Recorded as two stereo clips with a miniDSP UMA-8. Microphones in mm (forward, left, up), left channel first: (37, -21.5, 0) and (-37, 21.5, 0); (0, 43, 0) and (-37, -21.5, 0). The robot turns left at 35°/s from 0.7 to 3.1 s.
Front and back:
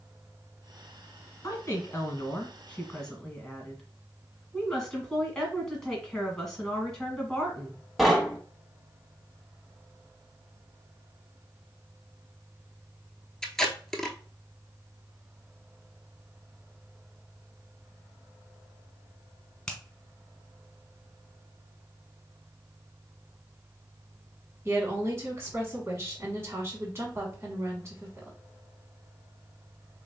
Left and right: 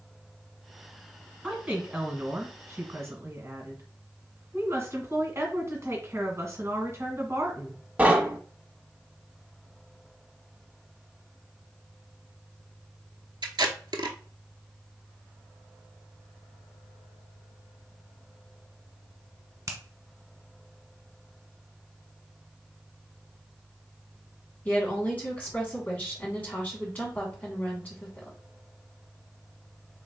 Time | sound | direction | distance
1.4 | a woman speaking | 50° right | 1.5 m
8.0 | knocking | 125° right | 0.7 m
13.4 | tape being pulled | 115° right | 0.6 m
19.7 | a finger snap | 105° right | 1.1 m
24.6 | a woman speaking | 115° left | 1.3 m